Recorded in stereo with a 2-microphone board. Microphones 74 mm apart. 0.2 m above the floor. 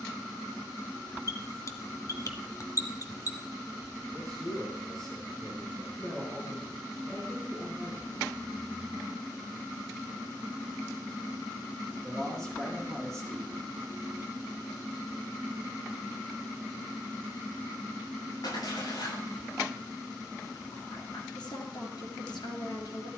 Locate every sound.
1.3 s a squeak: 45° left (ahead or behind), 1.1 m
4.1 s a man speaking: centre (ahead or behind), 5 m
6.0 s a woman speaking: 20° left (ahead or behind), 7 m
12.0 s a man speaking: 5° left (ahead or behind), 6.5 m
18.4 s a splash: 55° left (ahead or behind), 9.5 m
21.4 s a woman speaking: 70° left (ahead or behind), 3.5 m